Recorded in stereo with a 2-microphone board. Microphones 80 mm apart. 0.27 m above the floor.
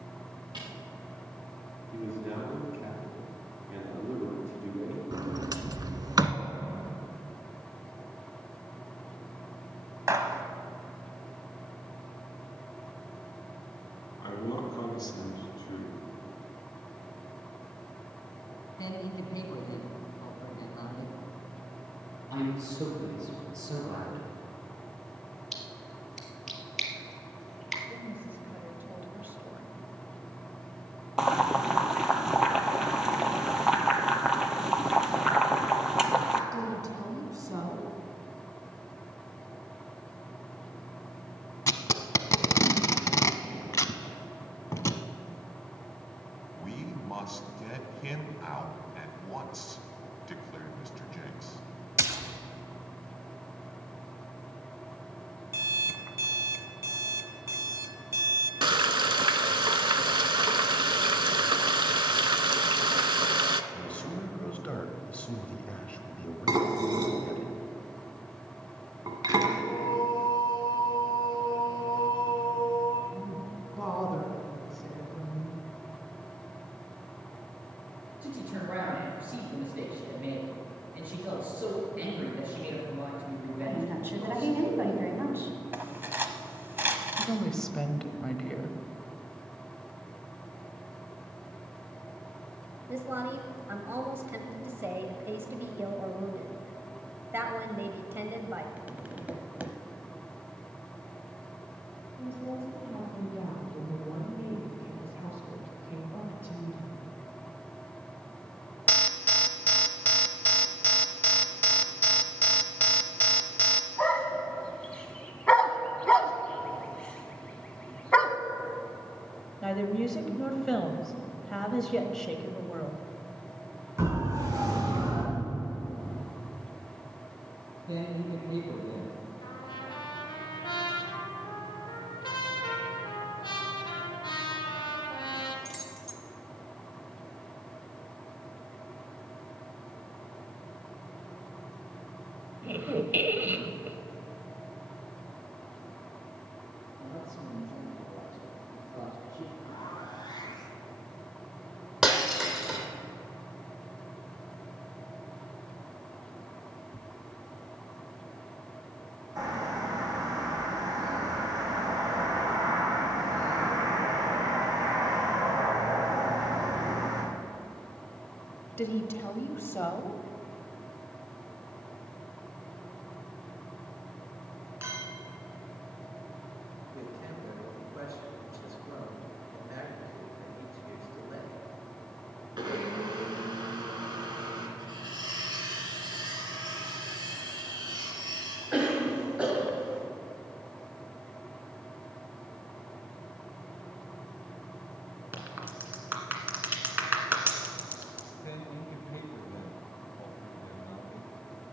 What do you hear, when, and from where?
0.5 s a camera shutter: 65° right (ahead or behind), 6 m
1.9 s a man speaking: 35° right (ahead or behind), 4.5 m
5.1 s a sliding door: 55° right (ahead or behind), 0.9 m
10.1 s a gunshot: 40° right (ahead or behind), 1.1 m
14.2 s a man speaking: 50° left (ahead or behind), 3 m
18.8 s a man speaking: 55° left (ahead or behind), 2.0 m
22.3 s a man speaking: 40° right (ahead or behind), 5.5 m
25.5 s a splash: centre (ahead or behind), 2 m
27.9 s a woman speaking: 25° right (ahead or behind), 1.4 m
31.2 s boiling: 10° right (ahead or behind), 1.1 m
36.5 s a woman speaking: 45° right (ahead or behind), 3 m
41.7 s tape being pulled: 40° left (ahead or behind), 0.6 m
46.5 s a man speaking: centre (ahead or behind), 1.6 m
52.0 s a splash: 35° right (ahead or behind), 1.0 m
55.5 s an alarm clock: 35° right (ahead or behind), 0.9 m
58.6 s frying: 85° right, 0.5 m
63.7 s a man speaking: 15° left (ahead or behind), 1.2 m
66.5 s dishes clattering: 60° right (ahead or behind), 1.8 m
69.5 s singing: 80° left, 3 m
73.1 s a woman speaking: centre (ahead or behind), 2 m
78.2 s a man speaking: 20° right (ahead or behind), 5 m
83.6 s a woman speaking: 30° right (ahead or behind), 2.5 m
85.7 s cutlery clinking: 25° right (ahead or behind), 1.0 m
87.2 s a woman speaking: 5° left (ahead or behind), 1.1 m
92.9 s a woman speaking: 30° right (ahead or behind), 1.1 m
98.8 s tapping: 20° right (ahead or behind), 0.9 m
102.2 s a woman speaking: 30° right (ahead or behind), 5.5 m
108.9 s an alarm: 20° left (ahead or behind), 0.8 m
114.0 s a dog barking: 15° left (ahead or behind), 0.9 m
119.6 s a woman speaking: 5° left (ahead or behind), 1.1 m
124.0 s a siren: 35° right (ahead or behind), 3.5 m; by 125.2 s 55° right (ahead or behind), 4 m
127.9 s a man speaking: 55° right (ahead or behind), 3.5 m
129.4 s a trumpet: 70° left (ahead or behind), 2.5 m
135.7 s keys jangling: 5° left (ahead or behind), 2 m
142.6 s a squeak: 25° right (ahead or behind), 0.7 m
147.0 s a man speaking: 40° right (ahead or behind), 3.5 m
149.6 s a zipper: 60° left (ahead or behind), 2.5 m
152.0 s breaking glass: 10° right (ahead or behind), 3 m
156.9 s tearing paper: 40° left (ahead or behind), 1.6 m
159.3 s a bird: 50° right (ahead or behind), 4.5 m
168.8 s a woman speaking: 30° left (ahead or behind), 1.0 m
174.8 s a clink: 35° right (ahead or behind), 2 m
176.9 s a man speaking: 40° right (ahead or behind), 4.5 m
182.6 s a blender: 70° right (ahead or behind), 2.5 m
184.8 s cutlery clinking: 65° right (ahead or behind), 3 m
188.7 s a cough: 15° right (ahead or behind), 1.8 m
195.3 s a crack: 25° right (ahead or behind), 1.8 m
198.4 s a man speaking: 35° left (ahead or behind), 1.1 m